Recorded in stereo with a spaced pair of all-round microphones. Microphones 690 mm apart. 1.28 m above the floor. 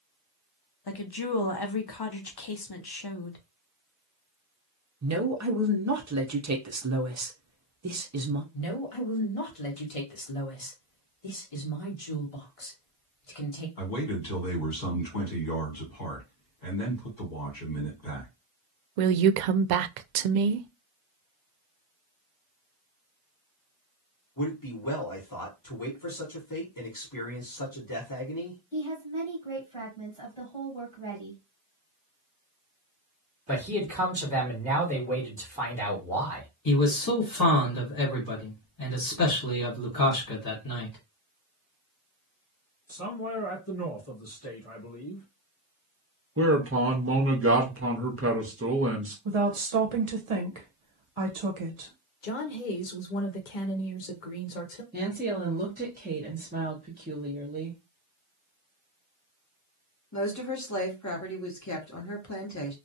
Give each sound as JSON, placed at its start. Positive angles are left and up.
{"t": 0.9, "sound": "a woman speaking", "side_deg": 35, "distance_m": 0.5}
{"t": 5.0, "sound": "a woman speaking", "side_deg": -25, "distance_m": 0.5}
{"t": 8.5, "sound": "a woman speaking", "side_deg": 50, "distance_m": 0.9}
{"t": 13.8, "sound": "a man speaking", "side_deg": 65, "distance_m": 1.2}
{"t": 19.0, "sound": "a woman speaking", "side_deg": -75, "distance_m": 0.5}
{"t": 24.4, "sound": "a man speaking", "side_deg": 30, "distance_m": 0.9}
{"t": 28.7, "sound": "a woman speaking", "side_deg": 5, "distance_m": 1.0}
{"t": 33.5, "sound": "a man speaking", "side_deg": -10, "distance_m": 0.9}
{"t": 36.6, "sound": "a man speaking", "side_deg": 30, "distance_m": 1.4}
{"t": 42.9, "sound": "a man speaking", "side_deg": 20, "distance_m": 1.2}
{"t": 46.4, "sound": "a man speaking", "side_deg": -20, "distance_m": 0.6}
{"t": 49.2, "sound": "a woman speaking", "side_deg": -45, "distance_m": 0.6}
{"t": 52.2, "sound": "a woman speaking", "side_deg": 80, "distance_m": 0.8}
{"t": 54.9, "sound": "a woman speaking", "side_deg": -15, "distance_m": 0.6}
{"t": 60.1, "sound": "a woman speaking", "side_deg": 25, "distance_m": 0.7}